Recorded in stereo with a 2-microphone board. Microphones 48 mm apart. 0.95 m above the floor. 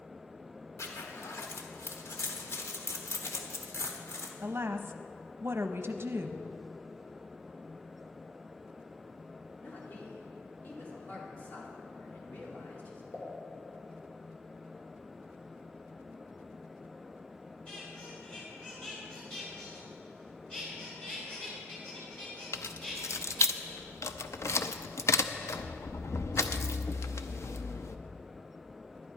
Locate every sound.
0.8 s a zipper: 70° left (ahead or behind), 1.2 m
4.4 s a woman speaking: 55° right (ahead or behind), 0.7 m
9.6 s a woman speaking: 40° left (ahead or behind), 2.5 m
13.1 s a pop: 70° left (ahead or behind), 3 m
17.7 s a squeak: 20° left (ahead or behind), 5 m
22.5 s keys jangling: 70° left (ahead or behind), 0.5 m